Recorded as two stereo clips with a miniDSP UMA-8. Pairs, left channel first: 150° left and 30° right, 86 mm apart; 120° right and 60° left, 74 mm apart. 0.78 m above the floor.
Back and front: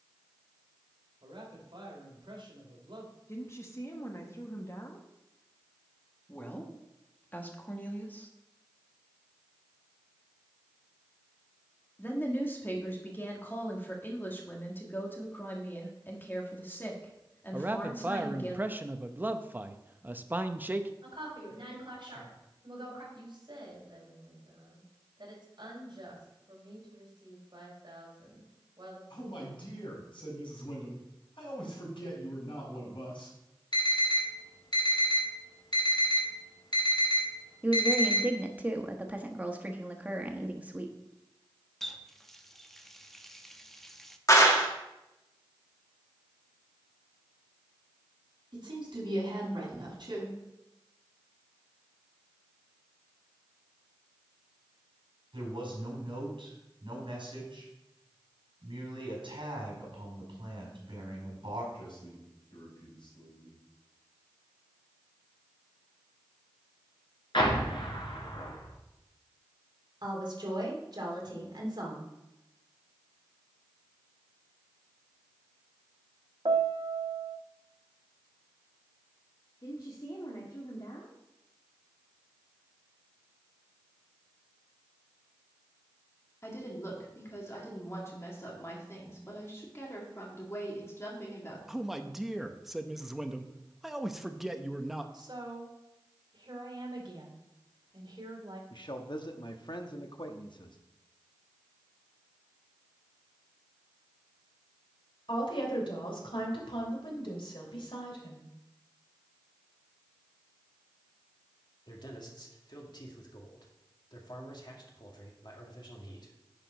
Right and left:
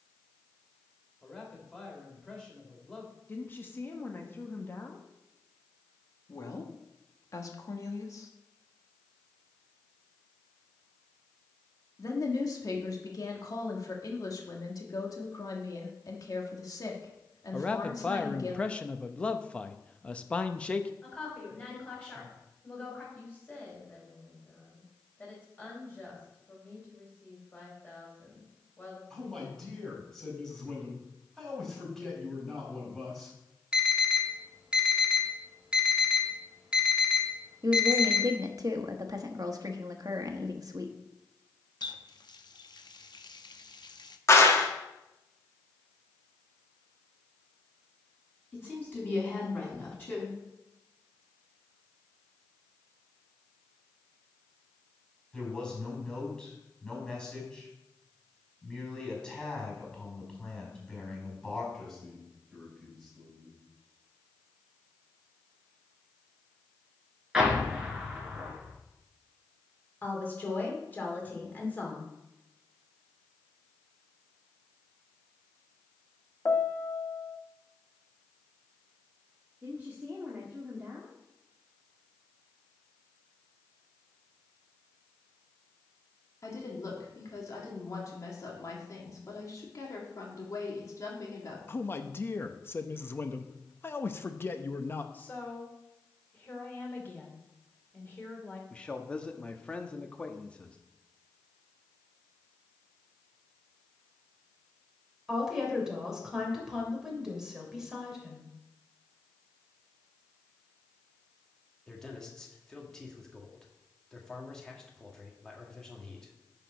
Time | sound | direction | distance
1.2 | a man speaking | 40° right | 2.5 m
3.3 | a woman speaking | 170° right | 1.2 m
6.3 | a woman speaking | 145° right | 1.3 m
12.0 | a woman speaking | 150° right | 1.4 m
17.5 | a man speaking | 70° right | 0.5 m
21.0 | a woman speaking | 50° right | 5 m
23.1 | a woman speaking | 55° right | 3.5 m
29.1 | a man speaking | 155° left | 4.5 m
33.7 | an alarm | 135° left | 1.8 m
37.6 | a woman speaking | 40° left | 1.1 m
41.8 | a running tap | 125° right | 0.6 m
44.3 | a clap | 165° right | 1.4 m
48.5 | a woman speaking | 55° right | 5 m
55.3 | a man speaking | 45° right | 5.5 m
61.7 | a man speaking | 150° left | 4 m
67.3 | an explosion | 140° left | 2.5 m
70.0 | a woman speaking | 55° right | 2.5 m
76.5 | a piano | 60° right | 0.6 m
79.6 | a woman speaking | 125° left | 1.5 m
86.4 | a woman speaking | 155° right | 2 m
91.7 | a man speaking | 115° right | 0.7 m
95.1 | a woman speaking | 55° right | 2 m
98.7 | a man speaking | 165° left | 0.9 m
105.3 | a woman speaking | 140° left | 2.5 m
111.9 | a man speaking | 160° left | 1.9 m